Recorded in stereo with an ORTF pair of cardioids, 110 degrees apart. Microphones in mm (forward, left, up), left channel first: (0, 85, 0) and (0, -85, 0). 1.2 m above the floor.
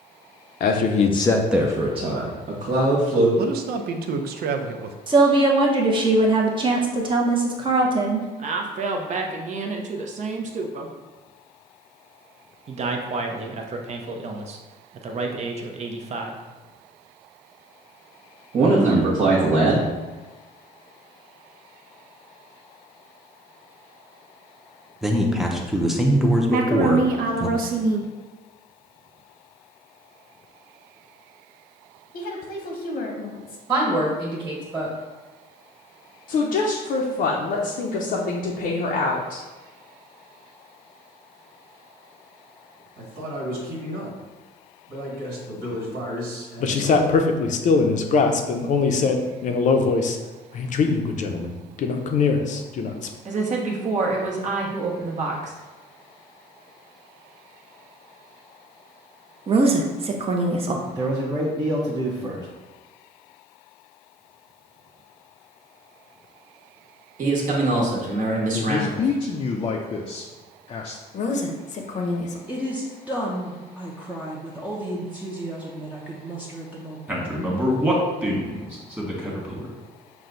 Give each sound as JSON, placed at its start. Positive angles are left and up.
{"t": 0.6, "sound": "a man speaking", "azimuth_deg": 70, "distance_m": 0.7}
{"t": 3.4, "sound": "a man speaking", "azimuth_deg": -65, "distance_m": 0.6}
{"t": 5.1, "sound": "a woman speaking", "azimuth_deg": -30, "distance_m": 1.0}
{"t": 8.4, "sound": "a woman speaking", "azimuth_deg": -45, "distance_m": 0.8}
{"t": 12.7, "sound": "a man speaking", "azimuth_deg": -40, "distance_m": 0.8}
{"t": 18.5, "sound": "a man speaking", "azimuth_deg": -45, "distance_m": 1.1}
{"t": 25.0, "sound": "a man speaking", "azimuth_deg": 0, "distance_m": 0.7}
{"t": 26.5, "sound": "a woman speaking", "azimuth_deg": -55, "distance_m": 0.8}
{"t": 32.1, "sound": "a woman speaking", "azimuth_deg": 65, "distance_m": 0.9}
{"t": 33.7, "sound": "a woman speaking", "azimuth_deg": -20, "distance_m": 1.6}
{"t": 36.3, "sound": "a woman speaking", "azimuth_deg": 60, "distance_m": 0.7}
{"t": 43.0, "sound": "a man speaking", "azimuth_deg": -65, "distance_m": 1.7}
{"t": 46.6, "sound": "a man speaking", "azimuth_deg": 50, "distance_m": 0.6}
{"t": 53.2, "sound": "a woman speaking", "azimuth_deg": -45, "distance_m": 1.1}
{"t": 59.5, "sound": "a woman speaking", "azimuth_deg": -35, "distance_m": 0.8}
{"t": 60.9, "sound": "a man speaking", "azimuth_deg": -20, "distance_m": 0.8}
{"t": 67.2, "sound": "a man speaking", "azimuth_deg": -50, "distance_m": 1.4}
{"t": 68.5, "sound": "a man speaking", "azimuth_deg": 30, "distance_m": 0.5}
{"t": 71.1, "sound": "a woman speaking", "azimuth_deg": 45, "distance_m": 0.8}
{"t": 72.5, "sound": "a woman speaking", "azimuth_deg": -10, "distance_m": 0.7}
{"t": 77.1, "sound": "a man speaking", "azimuth_deg": -10, "distance_m": 1.5}